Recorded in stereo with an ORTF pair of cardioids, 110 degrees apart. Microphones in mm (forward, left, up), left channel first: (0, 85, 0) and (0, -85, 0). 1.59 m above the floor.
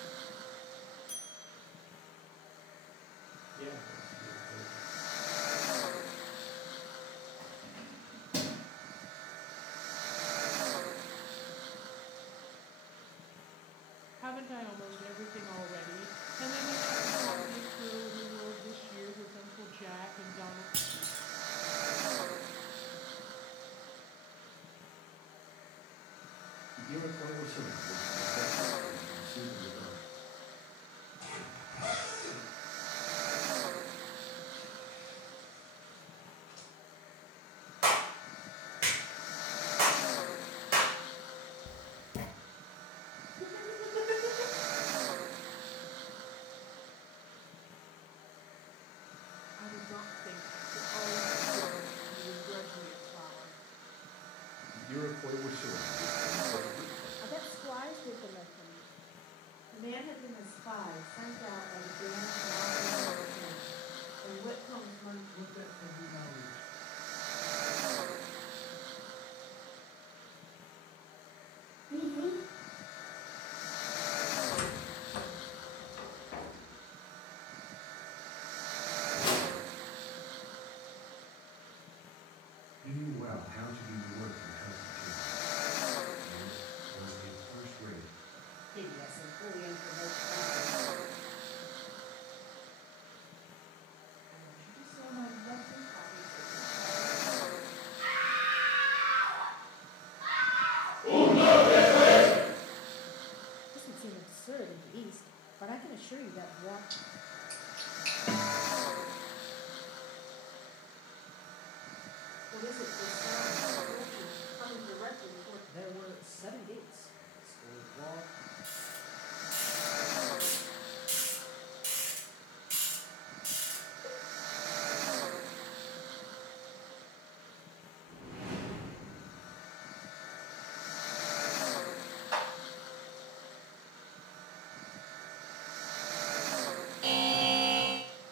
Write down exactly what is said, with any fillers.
Haven't I almost everything already? And then we have the holiest girl in the world this year with Uncle Jack and Donald. You're a clever servant. You're a clever servant. I bet spies did the lesson. The man had been a spy sent out by the band of and Whitcomb's money looked at every knowledge. Mm-hmm. He knew well how to do the work in Constitution, and was a first rate. Hideous and fully information. I want you to sell my lovely copies of this would seem absurd in the East, but I can assure you that what What is it this sound? Coming directly toward. There were seven gates. Scored wall.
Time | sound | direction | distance
1.1 | a bell | 50° left | 2 m
3.5 | a man speaking | 25° right | 2 m
7.4 | keys jangling | 15° right | 2 m
14.2 | a woman speaking | 5° right | 0.5 m
20.7 | a clunk | 35° right | 0.5 m
26.8 | a man speaking | 35° left | 1.9 m
31.2 | a zipper | 60° left | 2 m
37.8 | a clap | 65° right | 1.6 m
41.7 | writing | 50° left | 0.5 m
43.4 | laughter | 60° right | 2.5 m
49.6 | a woman speaking | 10° left | 0.7 m
54.8 | a man speaking | 10° right | 0.9 m
57.2 | a woman speaking | 10° left | 0.6 m
59.7 | a woman speaking | 25° left | 1.4 m
65.3 | a man speaking | 50° left | 1.9 m
71.9 | a child speaking | 10° right | 1.4 m
74.3 | a cupboard door | 65° left | 0.6 m
79.2 | a whoosh | 30° left | 0.7 m
82.8 | a man speaking | 70° right | 1.6 m
88.3 | a woman speaking | 40° right | 1.4 m
94.3 | a woman speaking | 60° right | 0.8 m
98.0 | a scream | 35° right | 1.3 m
101.0 | a shout | 25° left | 1.1 m
103.8 | a woman speaking | 25° left | 0.6 m
106.9 | a splash | 60° right | 2.5 m
108.3 | a guitar | 5° left | 1.2 m
112.5 | a woman speaking | 55° right | 2 m
115.7 | a man speaking | straight ahead | 0.6 m
118.6 | a rattle | 50° right | 1.9 m
124.0 | a cowbell | 5° right | 1.2 m
128.1 | a whoosh | 70° right | 2.0 m
132.3 | a clap | 25° right | 2 m
137.0 | a buzzer | 55° right | 0.5 m